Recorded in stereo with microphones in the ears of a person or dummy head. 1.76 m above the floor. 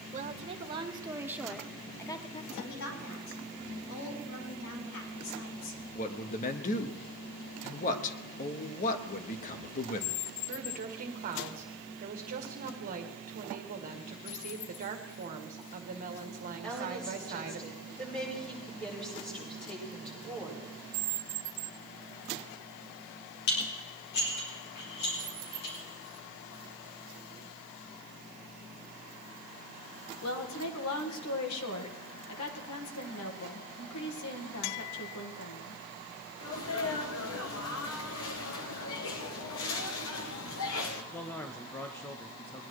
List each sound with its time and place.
0.1 s a woman speaking: 45° right (ahead or behind), 1.7 m; by 2.4 s 25° left (ahead or behind), 1.2 m
2.5 s a woman speaking: 80° left, 6.5 m
6.0 s a man speaking: 40° left (ahead or behind), 1.1 m
10.5 s a woman speaking: 40° right (ahead or behind), 1.9 m
16.6 s a woman speaking: 10° left (ahead or behind), 6.5 m
23.5 s dishes clattering: 55° left (ahead or behind), 4 m
30.2 s a woman speaking: 85° left, 2 m
36.4 s a sneeze: 65° left (ahead or behind), 1.9 m
41.1 s a man speaking: 10° left (ahead or behind), 0.6 m